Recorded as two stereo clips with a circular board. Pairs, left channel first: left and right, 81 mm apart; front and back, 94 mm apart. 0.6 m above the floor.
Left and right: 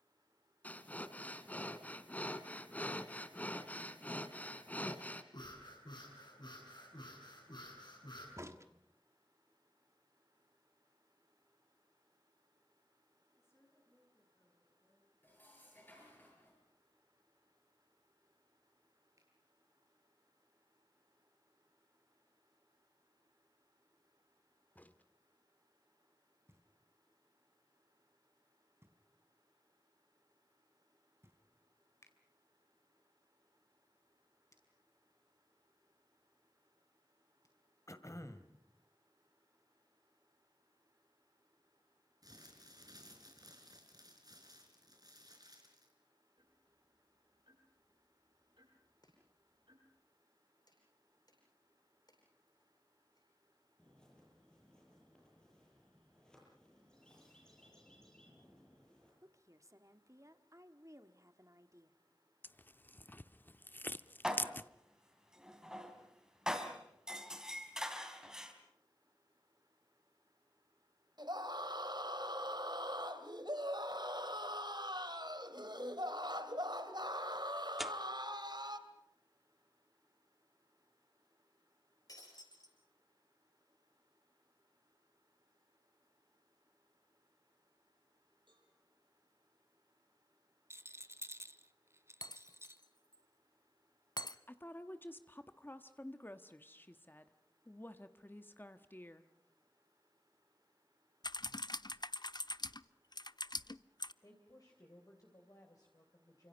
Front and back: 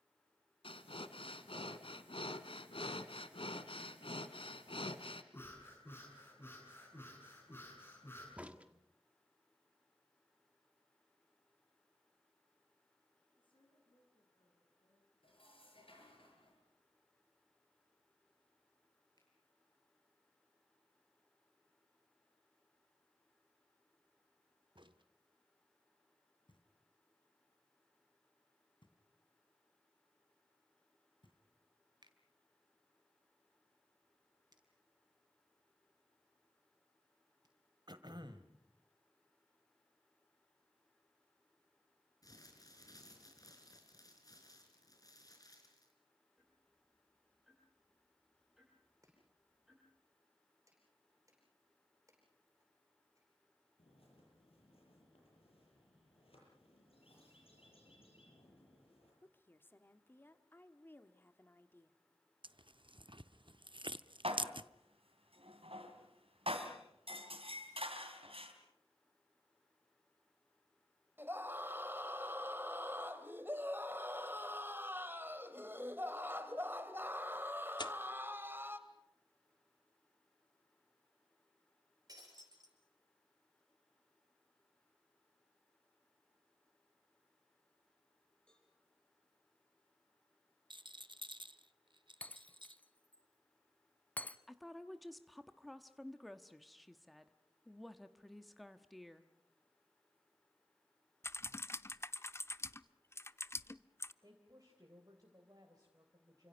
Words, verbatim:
Said Anthea, I really have an idea. I thought I would just pop across from the grocer's, she said. What a pretty scarf, dear. They pushed it over to the lattice work of the job.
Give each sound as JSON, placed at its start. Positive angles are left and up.
{"t": 0.6, "sound": "breathing", "azimuth_deg": 20, "distance_m": 1.5}
{"t": 5.3, "sound": "breathing", "azimuth_deg": 65, "distance_m": 7.5}
{"t": 8.4, "sound": "a crack", "azimuth_deg": -110, "distance_m": 1.4}
{"t": 13.4, "sound": "a woman speaking", "azimuth_deg": 30, "distance_m": 8.5}
{"t": 15.2, "sound": "dishes clattering", "azimuth_deg": 25, "distance_m": 7.5}
{"t": 19.2, "sound": "a finger snap", "azimuth_deg": -45, "distance_m": 7.5}
{"t": 24.8, "sound": "a crack", "azimuth_deg": 155, "distance_m": 1.3}
{"t": 26.5, "sound": "knocking", "azimuth_deg": -30, "distance_m": 3.5}
{"t": 32.0, "sound": "a finger snap", "azimuth_deg": 140, "distance_m": 2.5}
{"t": 34.5, "sound": "a finger snap", "azimuth_deg": 135, "distance_m": 6.0}
{"t": 37.9, "sound": "throat clearing", "azimuth_deg": 140, "distance_m": 1.7}
{"t": 42.2, "sound": "crumpling", "azimuth_deg": -50, "distance_m": 4.5}
{"t": 46.4, "sound": "ticking", "azimuth_deg": -95, "distance_m": 6.0}
{"t": 49.0, "sound": "chopping", "azimuth_deg": 120, "distance_m": 9.5}
{"t": 53.8, "sound": "a bird", "azimuth_deg": 10, "distance_m": 10.0}
{"t": 59.2, "sound": "a woman speaking", "azimuth_deg": -60, "distance_m": 1.5}
{"t": 62.4, "sound": "tearing paper", "azimuth_deg": 155, "distance_m": 0.6}
{"t": 64.2, "sound": "dishes clattering", "azimuth_deg": -175, "distance_m": 3.5}
{"t": 71.2, "sound": "a scream", "azimuth_deg": -115, "distance_m": 2.5}
{"t": 77.8, "sound": "tearing paper", "azimuth_deg": -5, "distance_m": 1.2}
{"t": 82.1, "sound": "breaking glass", "azimuth_deg": 130, "distance_m": 4.5}
{"t": 88.5, "sound": "a cowbell", "azimuth_deg": -80, "distance_m": 7.0}
{"t": 90.7, "sound": "a rattle", "azimuth_deg": -145, "distance_m": 0.8}
{"t": 92.2, "sound": "breaking glass", "azimuth_deg": 70, "distance_m": 0.8}
{"t": 94.5, "sound": "a woman speaking", "azimuth_deg": 90, "distance_m": 1.0}
{"t": 101.2, "sound": "typing on a keyboard", "azimuth_deg": 60, "distance_m": 0.6}
{"t": 104.2, "sound": "a woman speaking", "azimuth_deg": 130, "distance_m": 3.0}